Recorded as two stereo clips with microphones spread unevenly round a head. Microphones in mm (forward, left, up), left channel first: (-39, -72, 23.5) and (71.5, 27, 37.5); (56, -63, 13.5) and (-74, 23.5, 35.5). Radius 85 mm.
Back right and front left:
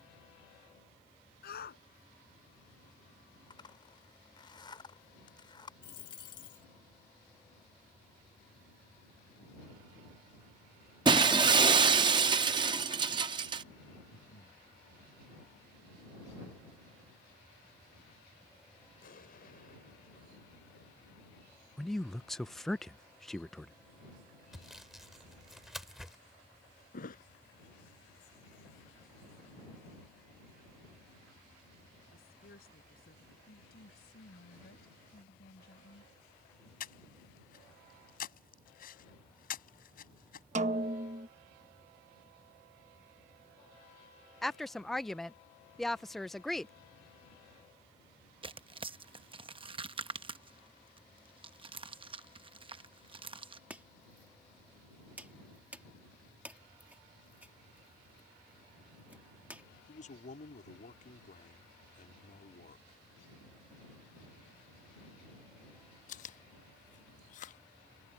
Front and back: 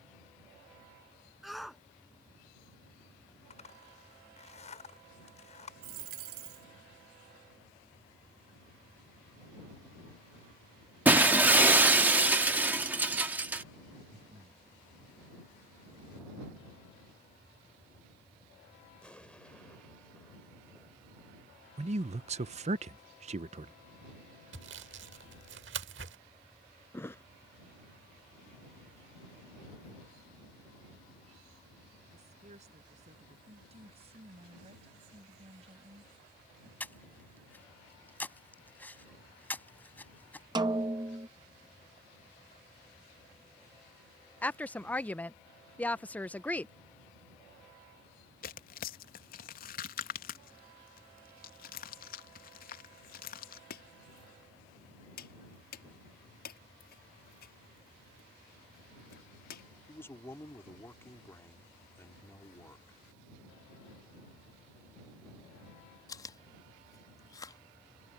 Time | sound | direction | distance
1.4 | a shout | 125° right | ?
3.5 | a zipper | 80° right | ?
5.8 | a dropped coin | 160° left | ?
11.1 | breaking glass | 80° left | ?
14.1 | breathing | 165° right | ?
19.0 | an explosion | 115° right | ?
21.8 | a man speaking | 140° left | ?
24.5 | sawing | 130° left | ?
26.9 | a thud | 110° right | ?
32.1 | a woman speaking | 170° right | ?
33.5 | a woman speaking | 165° right | ?
36.8 | breathing | 115° right | ?
40.5 | a snare drum | 80° left | ?
44.4 | a woman speaking | 65° right | ?
48.4 | tearing paper | 15° right | ?
53.7 | chopping | 40° right | ?
59.9 | a man speaking | 105° right | ?
66.1 | chewing | 105° right | ?